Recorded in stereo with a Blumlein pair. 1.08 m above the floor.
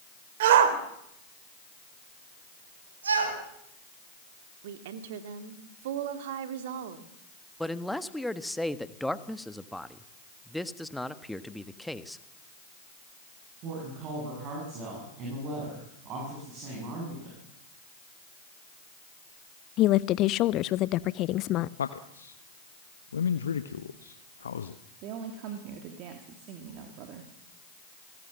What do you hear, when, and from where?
0.4 s a shout: 55° right, 4 m; by 3.4 s 70° right, 7.5 m
4.6 s a woman speaking: 55° right, 2.5 m
7.6 s a man speaking: straight ahead, 1.3 m
13.6 s a woman speaking: 35° right, 8.5 m
19.8 s a woman speaking: 35° left, 0.6 m
21.8 s a man speaking: 70° left, 1.1 m
25.0 s a woman speaking: 40° right, 3 m